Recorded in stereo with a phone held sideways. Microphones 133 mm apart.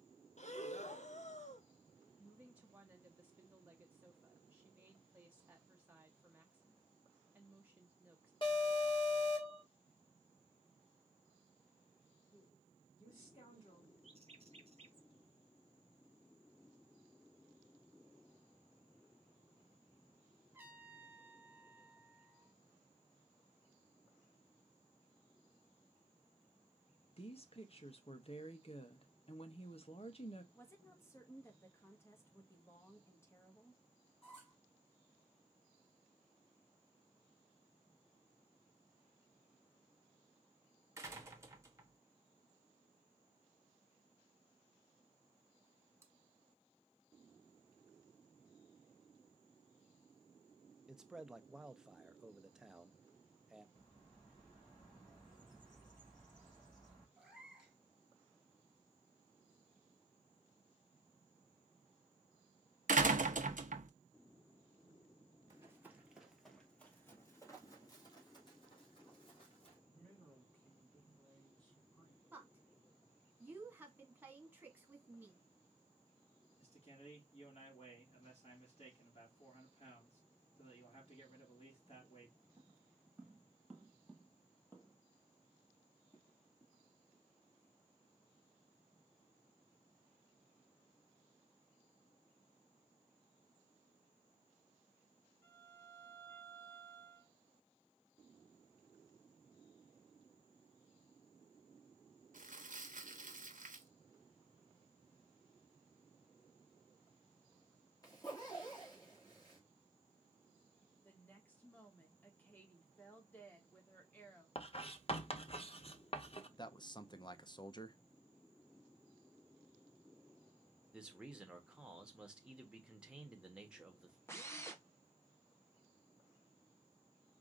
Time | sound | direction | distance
0.4 | breathing | 60° left (ahead or behind) | 0.5 m
2.2 | a woman speaking | 10° right (ahead or behind) | 0.8 m
8.4 | an alarm | 40° left (ahead or behind) | 2 m
12.3 | a woman speaking | 50° left (ahead or behind) | 2.5 m
14.0 | a bird | 50° right (ahead or behind) | 1.0 m
20.5 | a trumpet | 10° right (ahead or behind) | 1.3 m
27.2 | a woman speaking | 50° left (ahead or behind) | 0.8 m
30.6 | a woman speaking | 20° left (ahead or behind) | 1.3 m
34.2 | a squeak | 45° left (ahead or behind) | 3 m
41.0 | a door slam | 20° right (ahead or behind) | 1.1 m
46.0 | chewing | 20° right (ahead or behind) | 1.2 m
50.9 | a man speaking | 5° right (ahead or behind) | 0.6 m
53.8 | a bird | 35° left (ahead or behind) | 3.5 m
57.2 | a cat meowing | centre (ahead or behind) | 2 m
62.9 | a door slam | 75° right (ahead or behind) | 0.9 m
65.5 | running footsteps | 25° right (ahead or behind) | 1.3 m
69.9 | a man speaking | 15° left (ahead or behind) | 3 m
72.3 | a woman speaking | 15° right (ahead or behind) | 1.6 m
76.6 | a man speaking | 45° left (ahead or behind) | 3 m
82.6 | footsteps | 20° right (ahead or behind) | 1.2 m
95.4 | a violin | 20° left (ahead or behind) | 2.5 m
102.3 | crumpling | 80° right | 1.1 m
108.0 | a zipper | 30° left (ahead or behind) | 2.5 m
111.0 | a woman speaking | 15° left (ahead or behind) | 1.7 m
114.5 | writing | 45° left (ahead or behind) | 0.7 m
116.6 | a man speaking | 35° left (ahead or behind) | 0.5 m
120.9 | a man speaking | 5° right (ahead or behind) | 1.3 m
124.3 | a drill | 20° left (ahead or behind) | 0.9 m